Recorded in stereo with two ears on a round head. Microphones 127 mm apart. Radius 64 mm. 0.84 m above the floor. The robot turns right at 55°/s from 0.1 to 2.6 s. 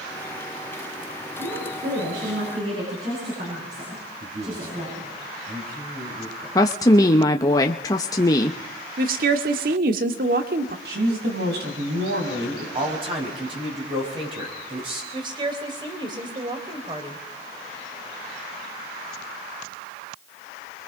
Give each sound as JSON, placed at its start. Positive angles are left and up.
{"t": 1.4, "sound": "a woman speaking", "azimuth_deg": -115, "distance_m": 9.5}
{"t": 4.2, "sound": "a man speaking", "side_deg": -60, "distance_m": 7.5}
{"t": 6.5, "sound": "a woman speaking", "side_deg": 25, "distance_m": 0.9}
{"t": 9.0, "sound": "a woman speaking", "side_deg": -60, "distance_m": 1.7}
{"t": 10.8, "sound": "a woman speaking", "side_deg": -75, "distance_m": 4.5}
{"t": 12.8, "sound": "a man speaking", "side_deg": -35, "distance_m": 5.5}
{"t": 15.1, "sound": "a woman speaking", "side_deg": -30, "distance_m": 3.5}